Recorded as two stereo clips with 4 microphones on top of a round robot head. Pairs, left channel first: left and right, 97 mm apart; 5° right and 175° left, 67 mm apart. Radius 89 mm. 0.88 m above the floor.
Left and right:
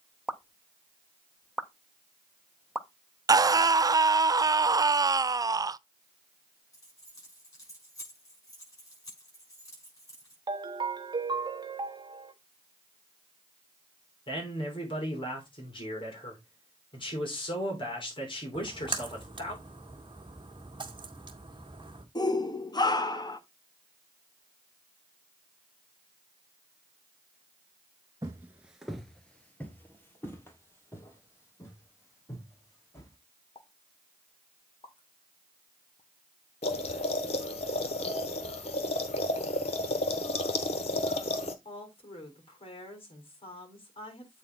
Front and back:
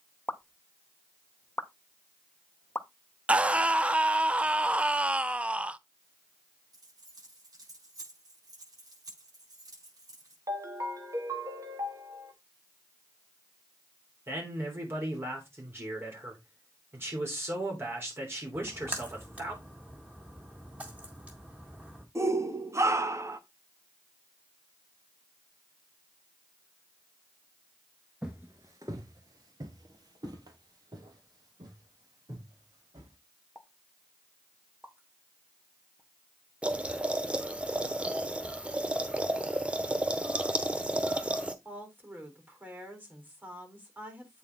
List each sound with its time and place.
0.3 s a pop: 5° right, 0.8 m
3.3 s a scream: 120° right, 0.5 m
6.7 s keys jangling: 145° left, 6 m
10.5 s a ringtone: 135° right, 1.2 m
14.3 s a man speaking: 125° left, 3 m
18.5 s a splash: 115° right, 1.6 m
22.1 s a shout: 135° left, 1.3 m
28.2 s footsteps: 105° right, 0.8 m; by 33.2 s 150° left, 4 m
33.5 s a pop: 105° left, 1.7 m
36.6 s boiling: 105° left, 0.9 m
41.6 s a woman speaking: 115° left, 3.5 m